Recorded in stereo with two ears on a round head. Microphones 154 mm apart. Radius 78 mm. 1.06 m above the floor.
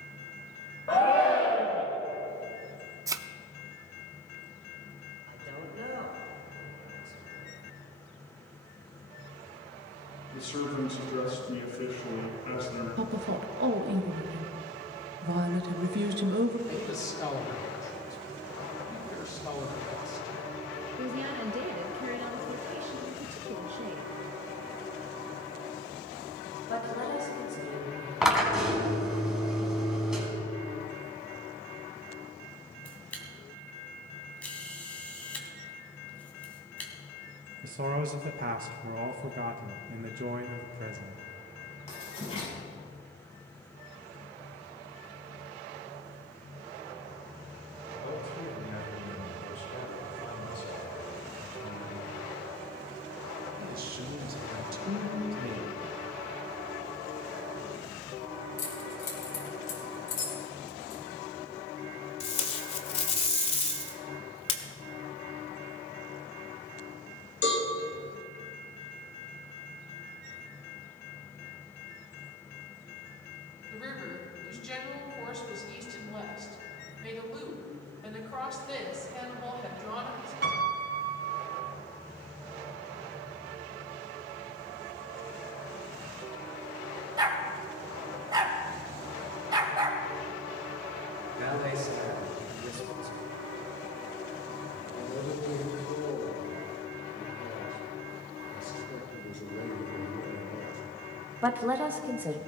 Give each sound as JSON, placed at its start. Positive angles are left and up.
{"t": 0.9, "sound": "a shout", "side_deg": 25, "distance_m": 1.7}
{"t": 3.1, "sound": "a thud", "side_deg": -20, "distance_m": 0.6}
{"t": 5.3, "sound": "a man speaking", "side_deg": -45, "distance_m": 3.5}
{"t": 10.3, "sound": "a man speaking", "side_deg": 40, "distance_m": 6.0}
{"t": 13.0, "sound": "a woman speaking", "side_deg": -65, "distance_m": 1.4}
{"t": 16.7, "sound": "a man speaking", "side_deg": 20, "distance_m": 2.5}
{"t": 21.0, "sound": "a woman speaking", "side_deg": -45, "distance_m": 0.9}
{"t": 26.7, "sound": "a woman speaking", "side_deg": 65, "distance_m": 5.0}
{"t": 28.2, "sound": "a drill", "side_deg": -5, "distance_m": 3.5}
{"t": 32.9, "sound": "a camera shutter", "side_deg": 5, "distance_m": 2.0}
{"t": 37.6, "sound": "a man speaking", "side_deg": -50, "distance_m": 1.0}
{"t": 41.9, "sound": "writing", "side_deg": 40, "distance_m": 8.0}
{"t": 47.9, "sound": "a man speaking", "side_deg": 60, "distance_m": 4.5}
{"t": 53.6, "sound": "a man speaking", "side_deg": -55, "distance_m": 2.0}
{"t": 58.6, "sound": "keys jangling", "side_deg": 40, "distance_m": 4.5}
{"t": 62.2, "sound": "tape being pulled", "side_deg": 35, "distance_m": 1.7}
{"t": 67.4, "sound": "a cowbell", "side_deg": 90, "distance_m": 6.0}
{"t": 73.7, "sound": "a woman speaking", "side_deg": 5, "distance_m": 6.0}
{"t": 80.4, "sound": "a piano", "side_deg": -60, "distance_m": 2.0}
{"t": 87.2, "sound": "a dog barking", "side_deg": -25, "distance_m": 1.9}
{"t": 91.4, "sound": "a man speaking", "side_deg": -80, "distance_m": 3.5}
{"t": 94.7, "sound": "a man speaking", "side_deg": 55, "distance_m": 3.5}
{"t": 101.4, "sound": "a woman speaking", "side_deg": -10, "distance_m": 1.4}